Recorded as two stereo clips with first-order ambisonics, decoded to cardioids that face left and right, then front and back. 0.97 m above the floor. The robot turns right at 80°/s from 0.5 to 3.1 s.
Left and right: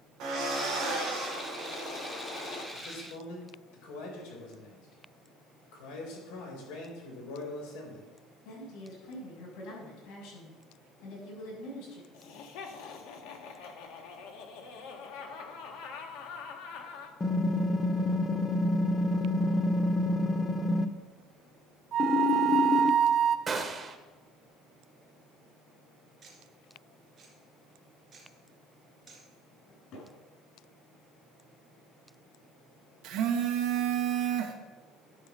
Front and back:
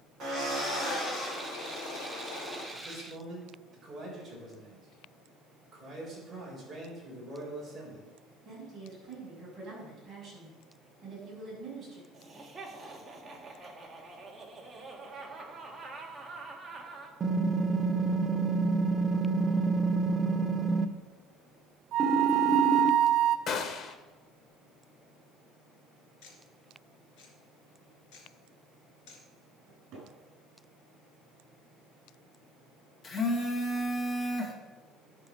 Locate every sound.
0.2 s a drill: 125° right, 4 m; by 2.6 s 45° left, 4 m
2.7 s a man speaking: 70° left, 4 m; by 8.1 s 100° left, 4 m
8.4 s a woman speaking: 105° left, 6 m
12.1 s laughter: 105° left, 1.8 m
17.2 s typing on a keyboard: 135° left, 0.6 m
21.9 s a flute: 140° right, 0.5 m
23.5 s a gunshot: 25° right, 0.8 m
26.2 s ticking: 20° right, 2.5 m
29.7 s a cupboard door: 135° left, 6 m
33.0 s a phone buzzing: 65° right, 1.4 m